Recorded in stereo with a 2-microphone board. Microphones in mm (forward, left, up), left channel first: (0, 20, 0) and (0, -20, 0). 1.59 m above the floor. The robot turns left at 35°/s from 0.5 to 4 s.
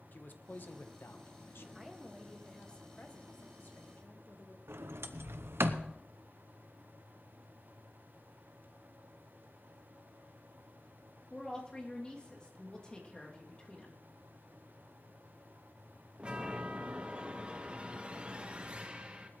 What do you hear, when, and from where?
0.1 s a man speaking: 130° left, 1.1 m; by 1.6 s 90° left, 1.1 m
1.8 s a woman speaking: 175° right, 1.7 m; by 4.6 s 110° left, 1.7 m
4.7 s a sliding door: 80° right, 0.7 m
11.3 s a woman speaking: 25° left (ahead or behind), 2.5 m
16.2 s a chime: 30° right (ahead or behind), 1.2 m